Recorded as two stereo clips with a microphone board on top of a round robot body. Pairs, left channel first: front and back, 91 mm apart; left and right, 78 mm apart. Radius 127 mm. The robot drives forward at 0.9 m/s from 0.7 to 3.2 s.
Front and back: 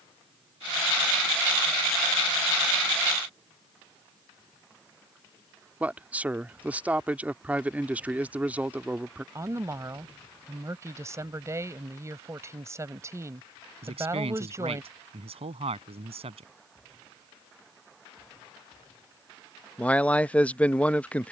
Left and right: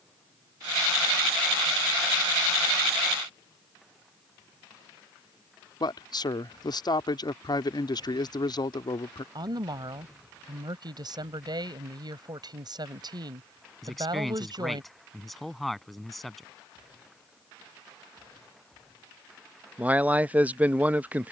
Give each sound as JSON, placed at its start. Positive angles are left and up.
{"t": 5.8, "sound": "a man speaking", "azimuth_deg": 105}
{"t": 9.3, "sound": "a woman speaking", "azimuth_deg": -120}
{"t": 13.8, "sound": "a man speaking", "azimuth_deg": 180}
{"t": 19.8, "sound": "a man speaking", "azimuth_deg": -55}